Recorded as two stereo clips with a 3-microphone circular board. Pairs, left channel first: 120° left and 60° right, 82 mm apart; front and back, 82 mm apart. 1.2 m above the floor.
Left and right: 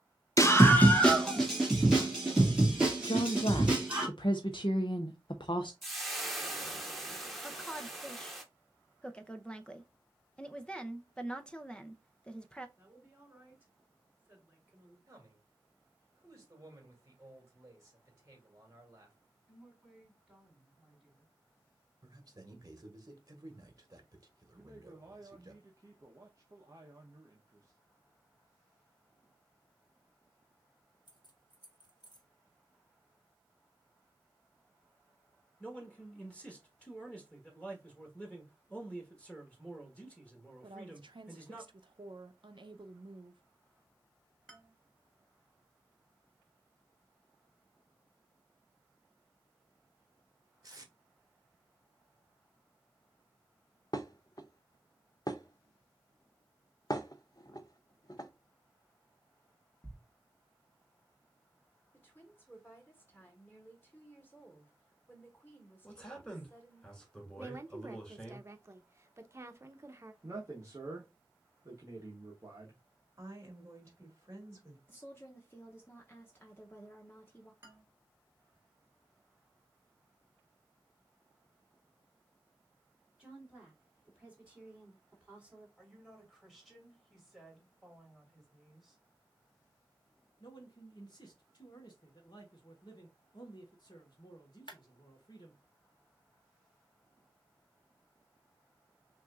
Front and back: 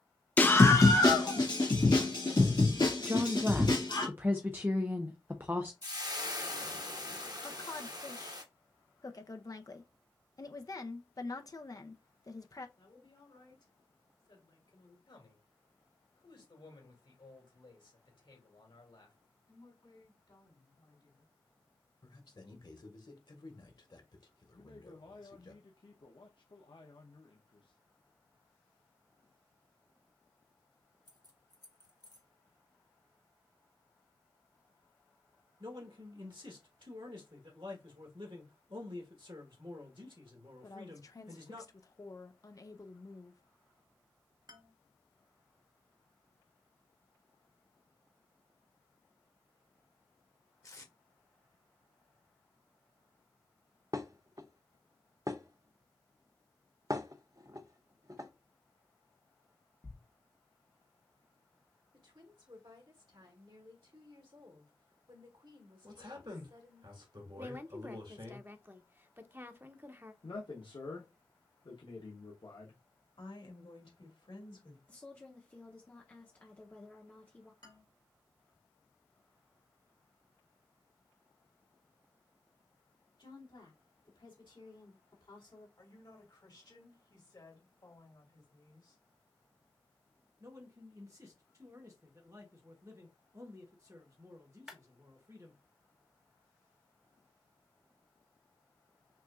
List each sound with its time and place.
0.4 s a scream: 70° left, 0.6 m; by 4.0 s 15° left, 3 m
3.0 s a woman speaking: 115° left, 0.5 m
5.8 s frying: 150° right, 0.9 m
7.4 s a woman speaking: 40° left, 0.6 m
12.8 s a woman speaking: 10° left, 3 m
15.1 s a man speaking: 5° right, 2.5 m
19.5 s a woman speaking: 20° left, 3.5 m
22.0 s a man speaking: 20° right, 1.4 m
24.5 s a man speaking: 10° right, 0.8 m
31.1 s keys jangling: 145° left, 0.9 m
35.6 s a man speaking: 165° right, 1.3 m
40.6 s a woman speaking: 45° right, 0.6 m
44.5 s a man speaking: 160° right, 1.6 m
50.6 s tape being pulled: 35° right, 1.1 m
53.9 s dishes clattering: 145° left, 0.5 m
59.8 s a thud: 45° left, 0.6 m
61.9 s a woman speaking: 175° right, 1.7 m
65.8 s a man speaking: 165° right, 2.5 m
67.4 s a woman speaking: 115° right, 0.6 m
70.2 s a man speaking: 10° right, 1.2 m
73.2 s a woman speaking: 10° right, 2 m
74.9 s a woman speaking: 65° left, 0.8 m
77.6 s a man speaking: 5° left, 2.5 m
83.2 s a woman speaking: 15° left, 3 m
85.8 s a woman speaking: 30° left, 2.5 m
90.4 s a man speaking: 135° left, 1.2 m
94.7 s a clap: 100° left, 1.0 m